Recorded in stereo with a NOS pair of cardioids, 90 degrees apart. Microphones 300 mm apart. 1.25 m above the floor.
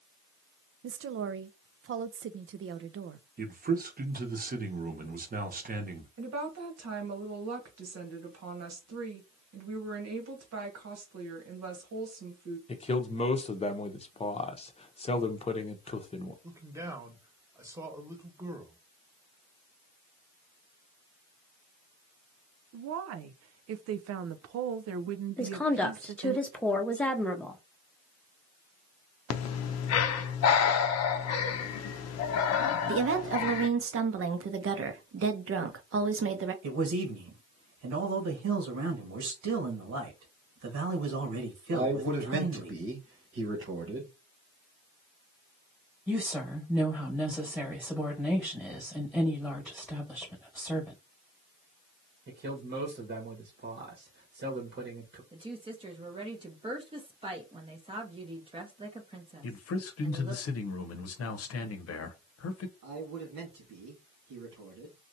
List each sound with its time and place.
0.8 s a woman speaking: 45° right, 0.5 m
3.4 s a man speaking: 30° right, 1.1 m
6.2 s a woman speaking: 60° right, 1.5 m
12.7 s a man speaking: 20° left, 0.8 m
16.4 s a man speaking: 10° right, 1.3 m
22.7 s a woman speaking: 55° right, 0.5 m
25.4 s a woman speaking: 5° left, 0.8 m
29.3 s breathing: 55° left, 0.6 m
32.9 s a woman speaking: 45° right, 0.8 m
36.6 s a man speaking: 70° right, 1.6 m
41.7 s a man speaking: 45° right, 1.3 m
46.1 s a woman speaking: straight ahead, 1.4 m
52.3 s a man speaking: 35° right, 1.2 m
55.3 s a woman speaking: 15° right, 0.8 m
59.4 s a man speaking: 55° left, 0.9 m
62.8 s a man speaking: 70° right, 1.8 m